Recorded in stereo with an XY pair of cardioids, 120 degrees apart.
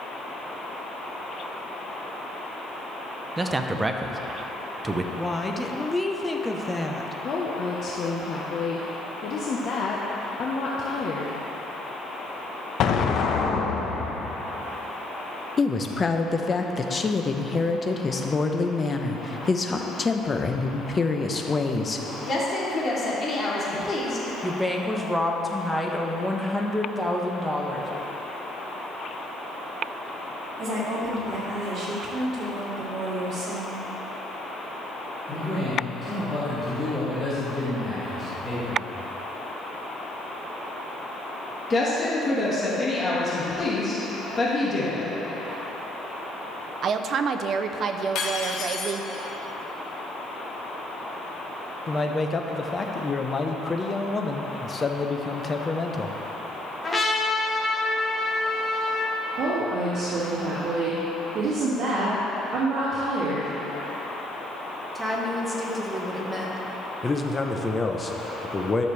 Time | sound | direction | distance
3.4 | a man speaking | 20° right | 0.7 m
5.2 | a woman speaking | 10° left | 0.8 m
7.2 | a woman speaking | 50° left | 1.0 m
12.8 | an explosion | 60° left | 1.0 m
15.6 | a woman speaking | 25° left | 0.8 m
22.3 | a woman speaking | 30° left | 3 m
24.4 | a woman speaking | 5° right | 1.2 m
30.6 | a woman speaking | 50° right | 3 m
35.3 | a man speaking | 10° left | 3 m
41.7 | a woman speaking | 25° left | 1.9 m
46.8 | a woman speaking | 55° right | 0.6 m
48.1 | cutlery clinking | 65° left | 1.7 m
51.9 | a man speaking | 20° left | 0.9 m
56.8 | a trumpet | 20° left | 1.6 m
59.4 | a woman speaking | 55° right | 2.5 m
65.0 | a woman speaking | 10° right | 1.6 m
67.0 | a man speaking | 15° left | 0.8 m